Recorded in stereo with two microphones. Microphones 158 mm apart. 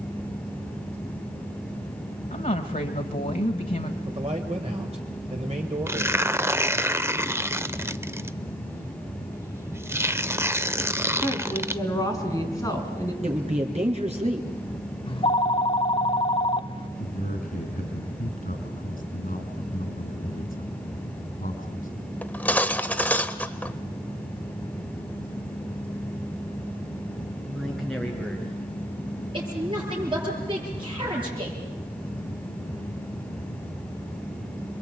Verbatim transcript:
I'm not afraid of a boy who became a... But the light went out, and the main door opened. Strength was generosity itself, and it, it would be a dangerous leap. My canary bird. It's nothing but a big carriage gate.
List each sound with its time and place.
2.3 s a woman speaking: 55° left (ahead or behind), 1.4 m
4.0 s a man speaking: 40° right (ahead or behind), 1.5 m
5.9 s tearing paper: 15° right (ahead or behind), 0.5 m
11.2 s a woman speaking: 20° left (ahead or behind), 4 m
13.2 s a woman speaking: 45° right (ahead or behind), 4 m
15.1 s a phone ringing: 35° left (ahead or behind), 0.5 m
17.0 s a man speaking: 65° left (ahead or behind), 3 m
22.2 s cutlery clinking: 10° left (ahead or behind), 0.8 m
27.4 s a man speaking: centre (ahead or behind), 5.5 m
29.3 s a woman speaking: 30° right (ahead or behind), 6.5 m